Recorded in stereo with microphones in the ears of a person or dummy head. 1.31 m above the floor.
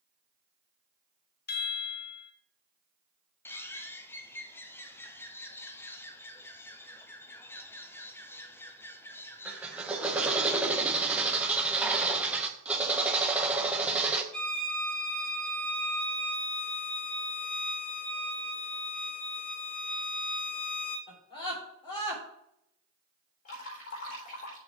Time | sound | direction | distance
1.5 | a chime | 45° left (ahead or behind) | 0.9 m
3.5 | a bird | 5° left (ahead or behind) | 0.5 m
9.4 | a drill | centre (ahead or behind) | 0.8 m
14.3 | a violin | centre (ahead or behind) | 0.8 m
21.1 | a scream | 20° left (ahead or behind) | 3 m
23.4 | dripping | 35° left (ahead or behind) | 4 m